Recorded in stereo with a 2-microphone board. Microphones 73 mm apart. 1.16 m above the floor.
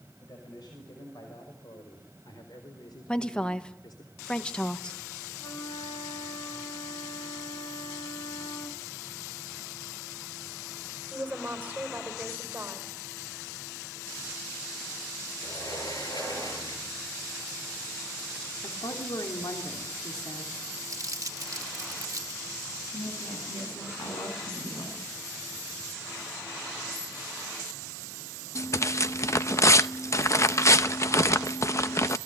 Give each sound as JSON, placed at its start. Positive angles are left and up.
{"t": 0.2, "sound": "a man speaking", "side_deg": 90, "distance_m": 5.5}
{"t": 3.1, "sound": "a woman speaking", "side_deg": 15, "distance_m": 1.2}
{"t": 5.4, "sound": "a flute", "side_deg": 80, "distance_m": 1.7}
{"t": 11.1, "sound": "a woman speaking", "side_deg": -20, "distance_m": 5.0}
{"t": 15.4, "sound": "a sliding door", "side_deg": 65, "distance_m": 7.0}
{"t": 18.6, "sound": "a woman speaking", "side_deg": 70, "distance_m": 2.5}
{"t": 20.9, "sound": "crumpling", "side_deg": -50, "distance_m": 1.6}
{"t": 22.9, "sound": "a woman speaking", "side_deg": 75, "distance_m": 10.0}
{"t": 28.6, "sound": "tearing paper", "side_deg": 45, "distance_m": 0.7}